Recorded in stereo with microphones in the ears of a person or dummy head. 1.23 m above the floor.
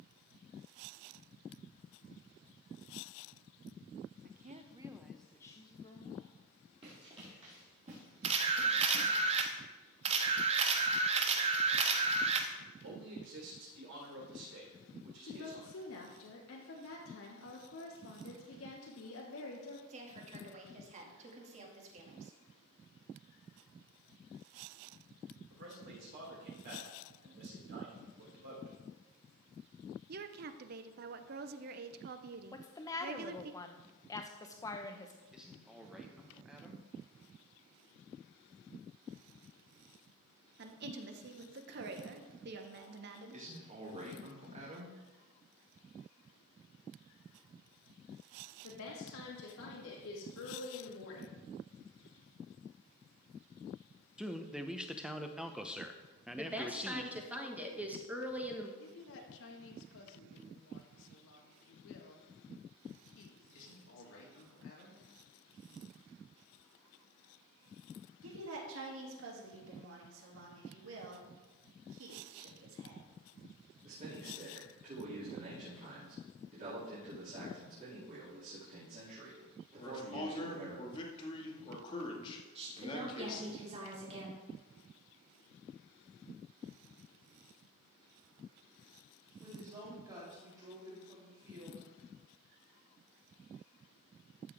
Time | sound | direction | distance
4.2 | a woman speaking | 50° right (ahead or behind) | 0.9 m
6.8 | running footsteps | 25° right (ahead or behind) | 3 m
8.2 | a camera shutter | 35° right (ahead or behind) | 1.0 m
12.8 | a man speaking | 70° right (ahead or behind) | 3.5 m
15.3 | a woman speaking | 65° left (ahead or behind) | 1.3 m
19.9 | a woman speaking | 40° right (ahead or behind) | 2.5 m
25.5 | a man speaking | 60° right (ahead or behind) | 3.5 m
30.1 | a woman speaking | 50° right (ahead or behind) | 0.7 m
32.5 | a woman speaking | 20° left (ahead or behind) | 0.9 m
35.3 | a man speaking | centre (ahead or behind) | 1.3 m
40.6 | a woman speaking | 55° right (ahead or behind) | 1.2 m
43.3 | a man speaking | 35° right (ahead or behind) | 1.8 m
48.6 | a woman speaking | 80° left | 1.6 m
54.2 | a man speaking | centre (ahead or behind) | 0.7 m
56.4 | a woman speaking | 10° right (ahead or behind) | 1.4 m
58.8 | a woman speaking | 65° left (ahead or behind) | 1.6 m
63.5 | a man speaking | 65° left (ahead or behind) | 3 m
68.2 | a woman speaking | 75° right (ahead or behind) | 2.5 m
73.8 | a man speaking | 40° right (ahead or behind) | 2.5 m
79.8 | a man speaking | 25° left (ahead or behind) | 1.9 m
82.5 | a woman speaking | 35° right (ahead or behind) | 3 m
89.4 | a woman speaking | 20° right (ahead or behind) | 3 m